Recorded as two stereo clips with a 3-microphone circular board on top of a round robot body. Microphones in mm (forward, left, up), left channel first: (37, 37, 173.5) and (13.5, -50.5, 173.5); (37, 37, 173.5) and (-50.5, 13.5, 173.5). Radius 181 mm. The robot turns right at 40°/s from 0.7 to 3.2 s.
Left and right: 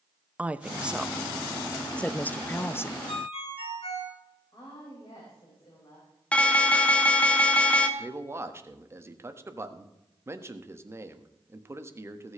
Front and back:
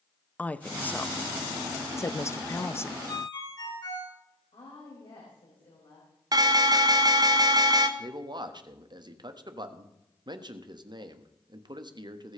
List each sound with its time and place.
0.4 s a woman speaking: 45° right, 0.9 m; by 3.0 s 50° left, 0.9 m
3.1 s a ringtone: 50° left, 8.5 m; by 4.1 s 60° left, 8.5 m
4.5 s a woman speaking: 35° left, 5 m
6.3 s an alarm: 150° left, 1.3 m
8.0 s a man speaking: 160° right, 1.6 m